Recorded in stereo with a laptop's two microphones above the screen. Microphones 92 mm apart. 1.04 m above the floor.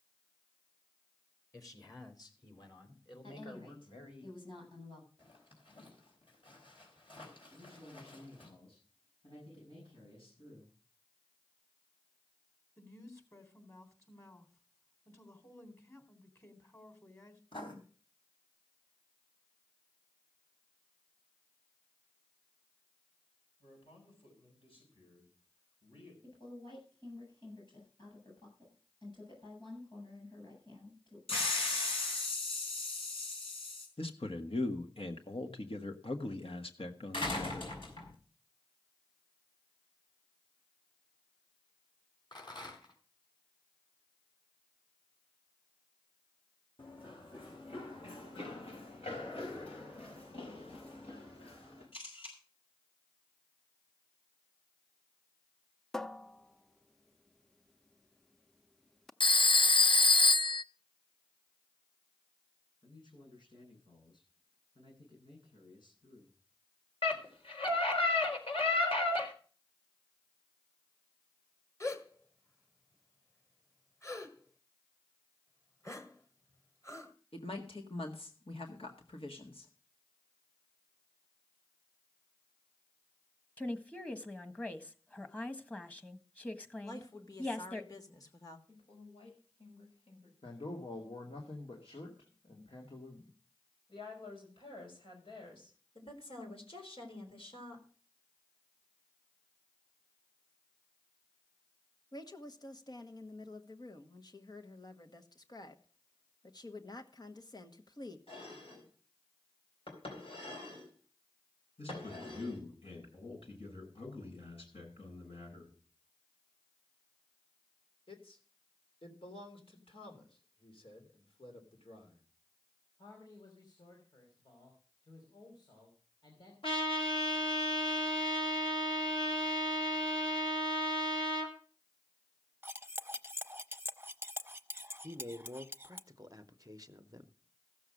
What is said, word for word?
If she has, he went on, it'll At make any our work rate, it very was not unwelcome. This is one of the many calls, and I think it may carry us through. The news spread from mouth to mouth until the whole encampment became powerfully agitated. Whereupon the footman disappeared. Re- She pulled a white cambric handkerchief out of her pocket and took it by one corner in her right hand to. This put a new and altogether ugly aspect on the matter. A mutual understanding follows, and I think it may carry us through. It might take months. We haven't got the provisions. Turning furiously on Grace, her eyes flashing, she exclaimed, "Life would be a yes, sorry there- business without..." He pulled a white cambric handkerchief. Sandoval wore nothing but shirt and pantaloon. The idlers of Paris had theirs. The bookseller was just shutting up his shop. Rachel was still standing in the middle of the room when she heard her lover thus described, but she would not condescend to plead. This put a new and altogether ugly aspect on the matter. It's, it belongs to Thomas, he said, and fled up the drive. Harmony was restored first of all to his own soul, and then... He made a more practical application of them.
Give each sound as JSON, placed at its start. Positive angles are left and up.
{"t": 1.5, "sound": "a man speaking", "side_deg": 40, "distance_m": 3.5}
{"t": 3.2, "sound": "a woman speaking", "side_deg": 60, "distance_m": 8.5}
{"t": 5.2, "sound": "a zipper", "side_deg": 70, "distance_m": 4.0}
{"t": 7.5, "sound": "a man speaking", "side_deg": 80, "distance_m": 8.0}
{"t": 12.8, "sound": "a woman speaking", "side_deg": 30, "distance_m": 3.5}
{"t": 17.5, "sound": "writing", "side_deg": 65, "distance_m": 3.5}
{"t": 23.6, "sound": "a man speaking", "side_deg": 80, "distance_m": 8.0}
{"t": 26.2, "sound": "a woman speaking", "side_deg": 55, "distance_m": 8.0}
{"t": 31.3, "sound": "a hiss", "side_deg": 85, "distance_m": 4.5}
{"t": 34.0, "sound": "a man speaking", "side_deg": 80, "distance_m": 1.5}
{"t": 37.1, "sound": "a door slam", "side_deg": 65, "distance_m": 6.0}
{"t": 42.3, "sound": "a rattle", "side_deg": 55, "distance_m": 4.5}
{"t": 46.8, "sound": "running footsteps", "side_deg": 65, "distance_m": 4.0}
{"t": 51.9, "sound": "a camera shutter", "side_deg": 80, "distance_m": 7.5}
{"t": 55.9, "sound": "a cupboard door", "side_deg": 5, "distance_m": 0.5}
{"t": 59.2, "sound": "a phone ringing", "side_deg": 65, "distance_m": 0.5}
{"t": 62.8, "sound": "a man speaking", "side_deg": 55, "distance_m": 10.0}
{"t": 67.0, "sound": "a scream", "side_deg": 75, "distance_m": 4.5}
{"t": 71.8, "sound": "a gasp", "side_deg": 30, "distance_m": 1.9}
{"t": 77.3, "sound": "a woman speaking", "side_deg": 75, "distance_m": 1.6}
{"t": 83.6, "sound": "a woman speaking", "side_deg": 15, "distance_m": 1.5}
{"t": 86.8, "sound": "a woman speaking", "side_deg": 40, "distance_m": 1.5}
{"t": 88.7, "sound": "a woman speaking", "side_deg": 80, "distance_m": 6.5}
{"t": 90.4, "sound": "a man speaking", "side_deg": 85, "distance_m": 2.0}
{"t": 93.9, "sound": "a woman speaking", "side_deg": 65, "distance_m": 6.0}
{"t": 96.0, "sound": "a woman speaking", "side_deg": 80, "distance_m": 4.5}
{"t": 102.1, "sound": "a woman speaking", "side_deg": 45, "distance_m": 1.2}
{"t": 108.3, "sound": "dishes clattering", "side_deg": 80, "distance_m": 4.0}
{"t": 111.8, "sound": "a man speaking", "side_deg": 85, "distance_m": 9.5}
{"t": 118.1, "sound": "a man speaking", "side_deg": 75, "distance_m": 3.5}
{"t": 123.0, "sound": "a man speaking", "side_deg": 50, "distance_m": 3.0}
{"t": 126.6, "sound": "a trumpet", "side_deg": 70, "distance_m": 3.0}
{"t": 132.6, "sound": "cutlery clinking", "side_deg": -25, "distance_m": 0.6}
{"t": 135.0, "sound": "a man speaking", "side_deg": -40, "distance_m": 0.8}